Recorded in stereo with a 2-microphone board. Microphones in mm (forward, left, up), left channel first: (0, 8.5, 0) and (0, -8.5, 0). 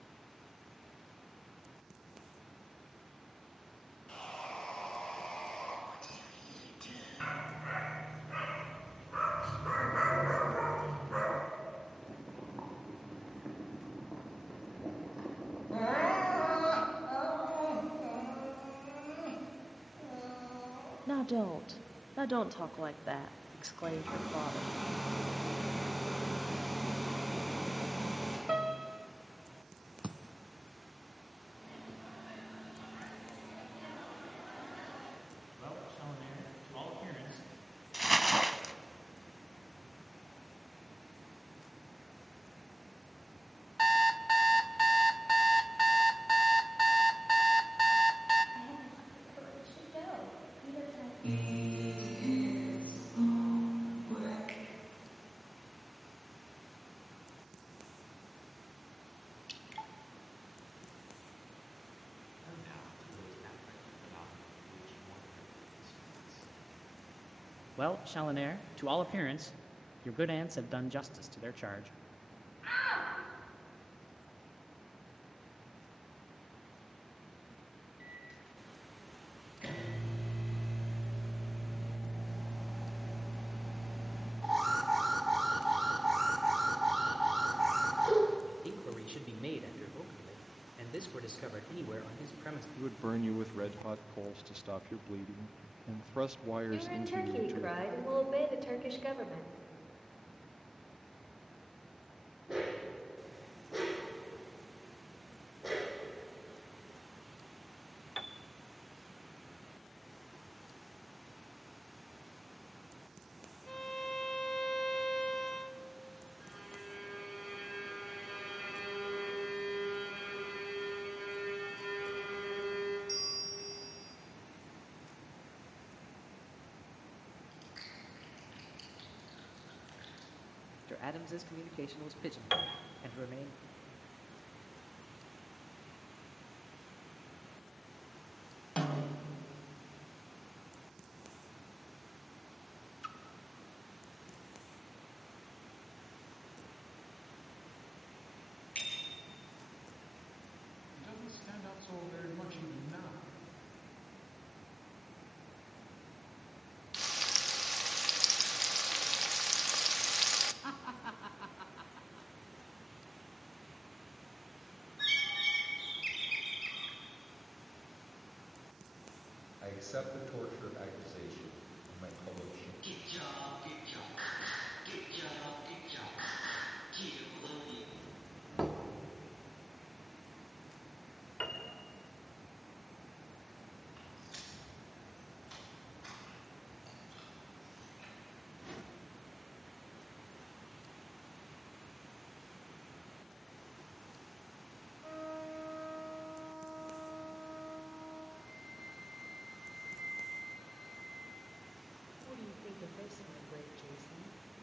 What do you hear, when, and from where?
4.1 s sawing: 60° left (ahead or behind), 5.5 m
5.9 s whispering: 30° left (ahead or behind), 3.5 m
7.2 s a dog barking: 20° left (ahead or behind), 3.5 m
11.9 s boiling: 25° right (ahead or behind), 6.5 m
15.7 s crying: 70° left (ahead or behind), 4.5 m
21.1 s a woman speaking: 55° right (ahead or behind), 0.8 m
23.8 s a hair dryer: 15° right (ahead or behind), 5.5 m
28.5 s a piano: 80° right, 0.5 m
30.0 s a dropped coin: 60° right (ahead or behind), 1.0 m
31.6 s a microwave: 20° left (ahead or behind), 1.3 m
35.6 s a man speaking: 75° left (ahead or behind), 5 m
37.9 s crumpling: 35° right (ahead or behind), 0.8 m
43.8 s an alarm clock: 5° right (ahead or behind), 1.1 m
48.5 s a woman speaking: 70° left (ahead or behind), 3 m
51.2 s a guitar: 75° left (ahead or behind), 8 m
54.5 s a finger snap: 80° right, 6 m
59.5 s dripping: 30° left (ahead or behind), 1.7 m
62.4 s a man speaking: 35° right (ahead or behind), 4.5 m
67.8 s a man speaking: 15° right (ahead or behind), 0.6 m
72.6 s a shout: 20° left (ahead or behind), 5.5 m
78.0 s a microwave: 85° right, 7.5 m
84.4 s an alarm: 30° right (ahead or behind), 2.0 m
88.5 s a man speaking: 65° right (ahead or behind), 2 m
92.8 s a man speaking: 35° right (ahead or behind), 0.7 m
96.7 s a woman speaking: 10° right (ahead or behind), 2.5 m
102.5 s a dog barking: 35° right (ahead or behind), 8.5 m
108.2 s a piano: 40° left (ahead or behind), 0.7 m
113.7 s a violin: 60° left (ahead or behind), 0.7 m
116.4 s a violin: 35° left (ahead or behind), 6 m
123.1 s a bell: 10° left (ahead or behind), 1.9 m
127.5 s chewing: 30° right (ahead or behind), 6.5 m
130.9 s a man speaking: 25° right (ahead or behind), 0.7 m
132.5 s a piano: 25° right (ahead or behind), 1.1 m
138.8 s a snare drum: 85° left, 2.5 m
143.0 s a splash: 35° left (ahead or behind), 1.4 m
148.8 s a bicycle bell: 85° left, 7.5 m
150.9 s a man speaking: 80° left, 4 m
156.9 s frying: 30° right (ahead or behind), 0.7 m
160.6 s laughter: 10° left (ahead or behind), 1.3 m
165.0 s a bird: 10° right (ahead or behind), 5.5 m
169.6 s a man speaking: 20° left (ahead or behind), 4 m
172.8 s singing: 80° left, 5.5 m
177.9 s a doorbell: 45° left (ahead or behind), 2 m
181.4 s a piano: 65° left (ahead or behind), 2.5 m
184.0 s footsteps: 35° right (ahead or behind), 8.5 m; by 188.1 s 40° right (ahead or behind), 10.5 m
188.5 s a whoosh: 50° left (ahead or behind), 1.6 m
195.0 s a trumpet: 70° right (ahead or behind), 3 m
198.4 s a flute: 25° right (ahead or behind), 4.5 m
202.2 s a woman speaking: 45° right (ahead or behind), 2.5 m